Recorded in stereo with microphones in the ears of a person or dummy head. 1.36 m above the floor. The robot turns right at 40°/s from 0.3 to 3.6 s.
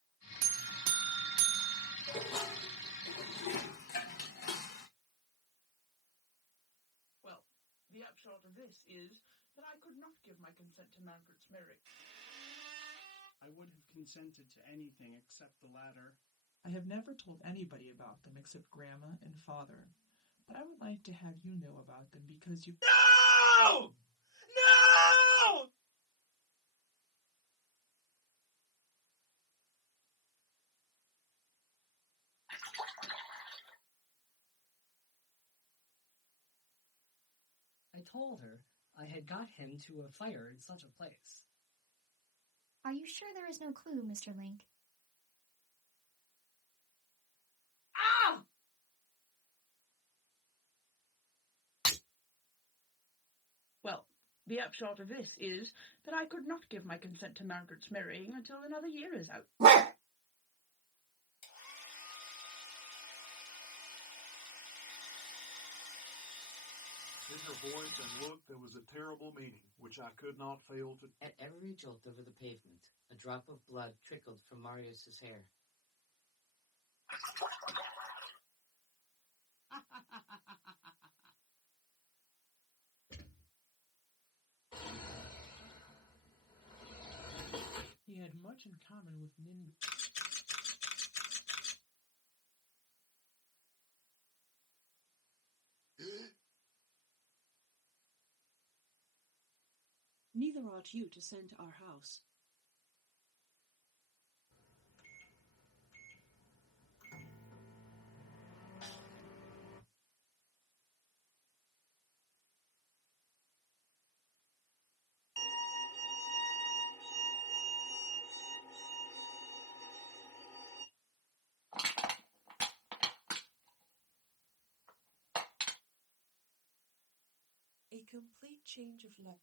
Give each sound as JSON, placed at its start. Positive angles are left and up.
{"t": 0.4, "sound": "a buzzer", "azimuth_deg": -115, "distance_m": 0.7}
{"t": 2.1, "sound": "dishes clattering", "side_deg": 20, "distance_m": 0.5}
{"t": 7.2, "sound": "a woman speaking", "side_deg": 45, "distance_m": 2.5}
{"t": 11.8, "sound": "a squeak", "side_deg": -25, "distance_m": 0.5}
{"t": 13.4, "sound": "a man speaking", "side_deg": 60, "distance_m": 1.7}
{"t": 16.6, "sound": "a woman speaking", "side_deg": 80, "distance_m": 1.4}
{"t": 22.8, "sound": "a scream", "side_deg": 20, "distance_m": 1.5}
{"t": 32.5, "sound": "a splash", "side_deg": 0, "distance_m": 1.8}
{"t": 37.9, "sound": "a man speaking", "side_deg": 60, "distance_m": 1.6}
{"t": 42.8, "sound": "a woman speaking", "side_deg": -45, "distance_m": 0.8}
{"t": 48.0, "sound": "a shout", "side_deg": 70, "distance_m": 0.6}
{"t": 51.9, "sound": "breaking glass", "side_deg": 50, "distance_m": 2.5}
{"t": 53.8, "sound": "a woman speaking", "side_deg": 10, "distance_m": 1.0}
{"t": 59.6, "sound": "a dog barking", "side_deg": -30, "distance_m": 0.8}
{"t": 61.4, "sound": "a hair dryer", "side_deg": 50, "distance_m": 1.9}
{"t": 67.3, "sound": "a man speaking", "side_deg": 15, "distance_m": 2.5}
{"t": 71.2, "sound": "a man speaking", "side_deg": 30, "distance_m": 1.5}
{"t": 77.1, "sound": "a splash", "side_deg": 15, "distance_m": 1.6}
{"t": 79.7, "sound": "laughter", "side_deg": 5, "distance_m": 2.0}
{"t": 83.1, "sound": "a thud", "side_deg": 15, "distance_m": 1.6}
{"t": 84.7, "sound": "a drawer", "side_deg": 25, "distance_m": 1.2}
{"t": 88.1, "sound": "a woman speaking", "side_deg": 35, "distance_m": 0.8}
{"t": 89.8, "sound": "a camera shutter", "side_deg": 65, "distance_m": 1.0}
{"t": 96.0, "sound": "a gasp", "side_deg": -15, "distance_m": 0.6}
{"t": 100.3, "sound": "a woman speaking", "side_deg": -60, "distance_m": 0.6}
{"t": 104.5, "sound": "a microwave", "side_deg": 75, "distance_m": 1.1}
{"t": 108.8, "sound": "a snare drum", "side_deg": 50, "distance_m": 1.8}
{"t": 115.4, "sound": "a violin", "side_deg": 15, "distance_m": 0.7}
{"t": 121.7, "sound": "crushing", "side_deg": -5, "distance_m": 1.4}
{"t": 127.9, "sound": "a woman speaking", "side_deg": -70, "distance_m": 0.7}